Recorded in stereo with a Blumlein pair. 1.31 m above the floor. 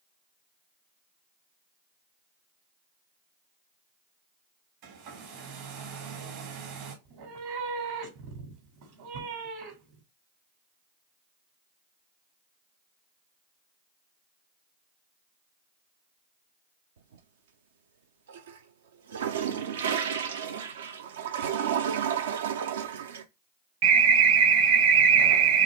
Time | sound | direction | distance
4.8 | a hair dryer | 45° right | 1.7 m
7.0 | a cat meowing | 50° right | 1.6 m
17.0 | a toilet flushing | 60° right | 0.5 m
23.8 | an alarm | 55° right | 1.7 m